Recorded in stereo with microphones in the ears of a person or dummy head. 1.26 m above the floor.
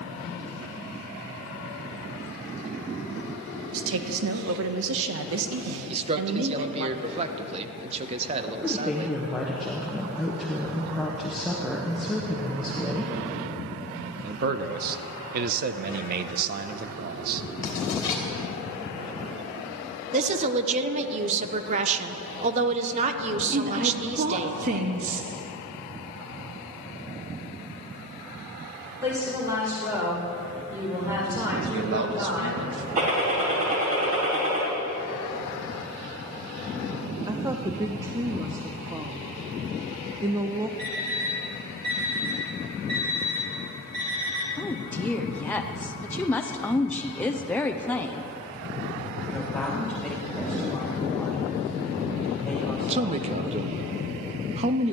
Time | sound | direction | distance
3.7 | a woman speaking | 75° right (ahead or behind) | 1.1 m
5.9 | a man speaking | 35° right (ahead or behind) | 0.9 m
8.5 | a woman speaking | 5° left (ahead or behind) | 1.2 m
14.2 | a man speaking | 50° right (ahead or behind) | 0.7 m
17.6 | writing | 20° left (ahead or behind) | 3 m
20.1 | a woman speaking | 35° right (ahead or behind) | 0.8 m
23.5 | a woman speaking | 40° right (ahead or behind) | 0.7 m
29.0 | a woman speaking | 10° right (ahead or behind) | 4 m
31.6 | a man speaking | 65° right (ahead or behind) | 1.4 m
33.0 | a gunshot | 45° right (ahead or behind) | 3.5 m
37.3 | a woman speaking | 20° right (ahead or behind) | 0.5 m
40.8 | an alarm clock | 55° right (ahead or behind) | 3.5 m
44.6 | a woman speaking | 15° left (ahead or behind) | 0.6 m
49.3 | a woman speaking | 10° left (ahead or behind) | 4.5 m
52.8 | a man speaking | 25° right (ahead or behind) | 0.5 m